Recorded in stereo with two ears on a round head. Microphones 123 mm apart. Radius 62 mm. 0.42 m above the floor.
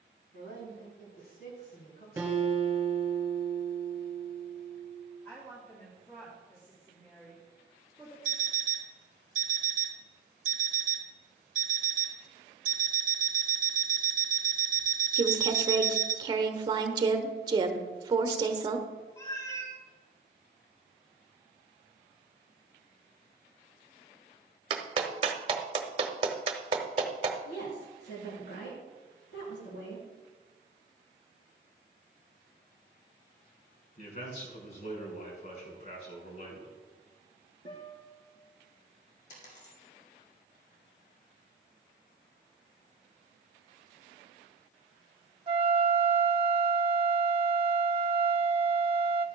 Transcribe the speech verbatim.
有人put the sticks in the cookbook. I want them in front, Missus Mary. Put it. He was catchphrase, carrying flying jib, jib, for staysail. Yes, said Button Bright. That was the way. The events of his later life I shall pass over lightly.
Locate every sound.
0.3 s a woman speaking: 70° left (ahead or behind), 5 m; by 2.1 s 65° left (ahead or behind), 4 m
2.2 s a guitar: 15° right (ahead or behind), 3 m
5.2 s a woman speaking: 15° left (ahead or behind), 3 m
8.2 s an alarm clock: 65° right (ahead or behind), 0.9 m
15.2 s a woman speaking: 30° right (ahead or behind), 1.0 m
19.2 s a cat meowing: 25° left (ahead or behind), 1.8 m
24.7 s a clap: 40° right (ahead or behind), 1.1 m
27.4 s a woman speaking: 65° left (ahead or behind), 5.5 m
34.0 s a man speaking: 50° left (ahead or behind), 3.5 m
37.6 s a guitar: 50° left (ahead or behind), 4 m
39.3 s a dropped coin: 55° left (ahead or behind), 3 m
45.5 s a flute: 40° right (ahead or behind), 0.6 m